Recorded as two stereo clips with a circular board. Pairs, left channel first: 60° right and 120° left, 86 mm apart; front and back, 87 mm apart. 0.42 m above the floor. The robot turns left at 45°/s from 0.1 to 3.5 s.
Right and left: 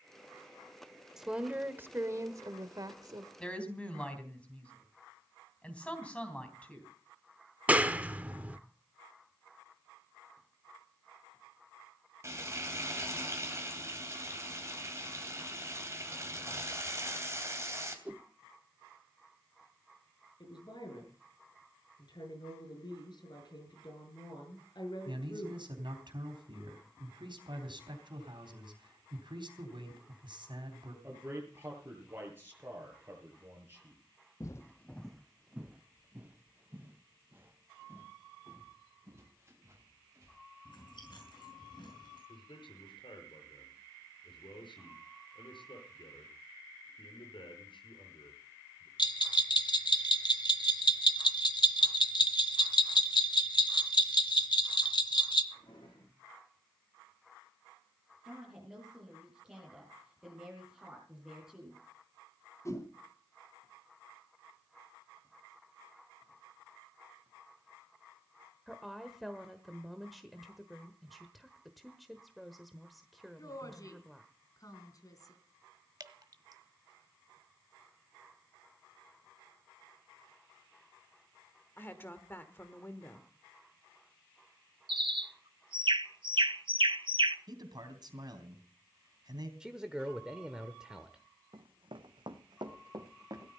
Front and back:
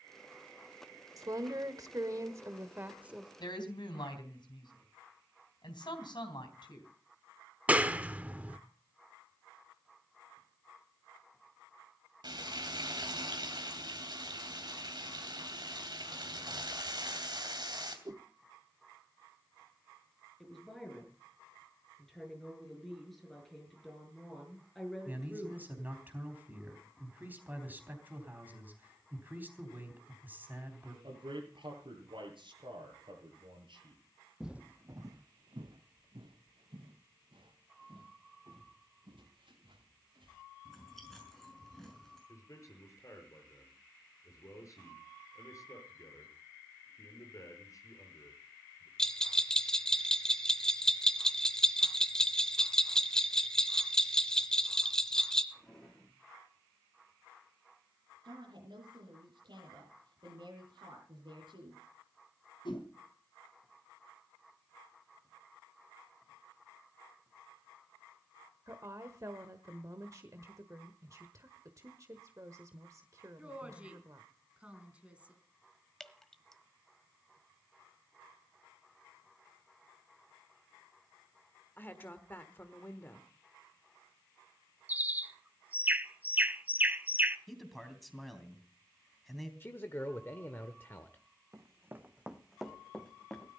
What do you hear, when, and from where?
1.2 s a woman speaking: 160° right, 1.2 m; by 3.3 s 105° left, 1.2 m
3.4 s a woman speaking: 20° left, 3.5 m; by 6.9 s 15° left, 3.5 m
7.7 s a clap: 150° left, 0.6 m
12.2 s frying: 170° left, 3 m
18.1 s a whoosh: 175° right, 0.6 m
20.4 s a woman speaking: 85° right, 6.5 m
25.1 s a man speaking: 115° left, 3.5 m
31.0 s a man speaking: 175° right, 7 m
34.4 s footsteps: 95° right, 0.7 m; by 40.4 s 175° left, 5.5 m
40.6 s chewing: 85° right, 6 m
42.3 s a man speaking: 50° right, 6 m
49.0 s a bell: 80° right, 1.1 m
55.5 s a drawer: 85° right, 8.5 m
58.2 s a woman speaking: 155° right, 7.5 m
62.6 s a whoosh: 10° right, 3.5 m
68.7 s a woman speaking: 150° right, 1.2 m
73.4 s a woman speaking: 105° right, 3 m
76.0 s dripping: 85° left, 1.1 m
81.8 s a woman speaking: 30° right, 1.5 m
84.9 s a bird: 110° left, 0.6 m
87.5 s a man speaking: 90° left, 3 m
89.6 s a man speaking: 45° left, 1.0 m
91.5 s running footsteps: 130° left, 1.6 m; by 93.5 s 70° left, 2.5 m